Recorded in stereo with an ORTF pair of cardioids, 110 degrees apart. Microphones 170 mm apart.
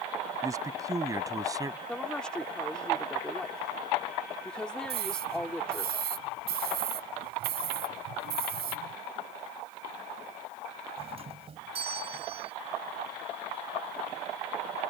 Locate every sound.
0.4 s a man speaking: 20° right
1.9 s a woman speaking: 5° left
4.8 s a scream: 65° right
11.0 s a doorbell: 35° right